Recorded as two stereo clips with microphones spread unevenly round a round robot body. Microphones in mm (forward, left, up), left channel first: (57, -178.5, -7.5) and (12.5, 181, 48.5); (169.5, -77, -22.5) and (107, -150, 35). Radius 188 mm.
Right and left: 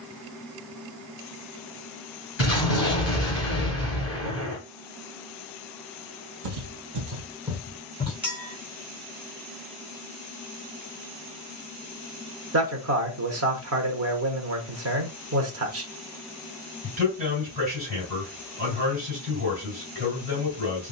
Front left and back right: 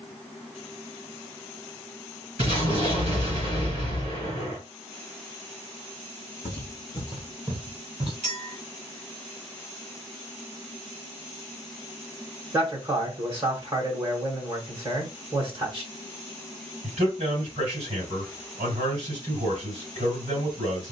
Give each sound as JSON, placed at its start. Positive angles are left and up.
{"t": 2.4, "sound": "an explosion", "azimuth_deg": -175, "distance_m": 2.5}
{"t": 6.4, "sound": "footsteps", "azimuth_deg": 90, "distance_m": 1.1}
{"t": 8.2, "sound": "a clink", "azimuth_deg": -175, "distance_m": 2.0}
{"t": 12.5, "sound": "a man speaking", "azimuth_deg": 140, "distance_m": 1.1}
{"t": 16.8, "sound": "a man speaking", "azimuth_deg": 170, "distance_m": 3.0}